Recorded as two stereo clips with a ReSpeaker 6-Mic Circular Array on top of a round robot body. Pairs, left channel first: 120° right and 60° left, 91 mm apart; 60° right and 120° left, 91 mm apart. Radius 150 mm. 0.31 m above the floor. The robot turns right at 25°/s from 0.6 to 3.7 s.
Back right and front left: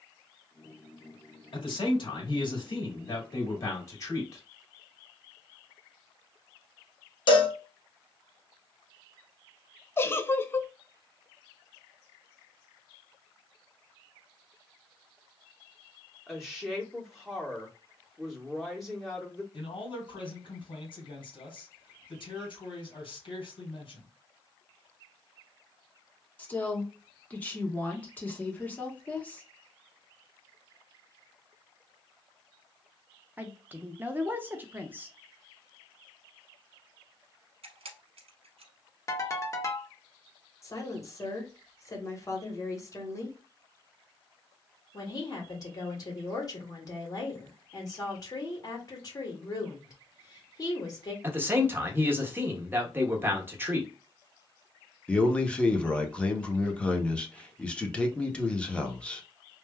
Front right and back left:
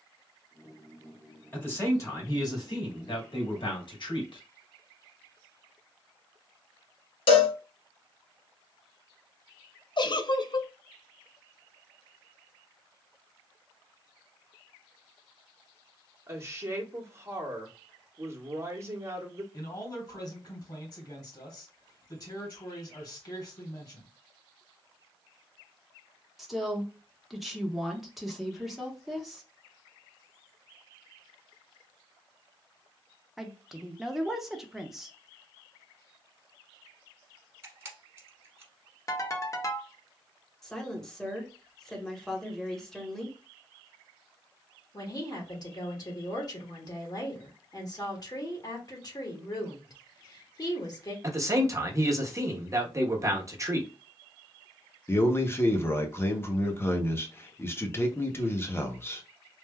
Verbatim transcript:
At the same time, he is a theme that they were bound to treat. A shape of horror was rising out of the... In all their present complaints against us, the territories are scarcely mentioned. Still, did she want to save herself this? I didn't know there was such a prince. "Silence, sir," said my father very sternly. When he happened to go into the orchard one day later and saw tree after tree ruined, he was very... At the same time, he is a theme that they were bound to treat. "The only favor I claim from your kindness is to take me to his house."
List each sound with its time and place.
1.5 s a man speaking: 125° right, 2 m; by 4.4 s 70° right, 2 m
7.3 s a cowbell: 85° right, 1.1 m
10.0 s a giggle: 60° right, 0.6 m
16.3 s a woman speaking: 145° left, 1.3 m
19.5 s a man speaking: 95° right, 2 m
26.4 s a woman speaking: 155° right, 1.2 m
33.4 s a woman speaking: 35° left, 0.9 m
37.6 s a camera shutter: 55° left, 0.9 m
39.1 s a ringtone: 90° right, 1.1 m
40.6 s a woman speaking: 145° right, 1.4 m
44.9 s a woman speaking: 85° right, 2 m
51.2 s a man speaking: 110° left, 1.2 m
55.1 s a man speaking: 60° right, 1.0 m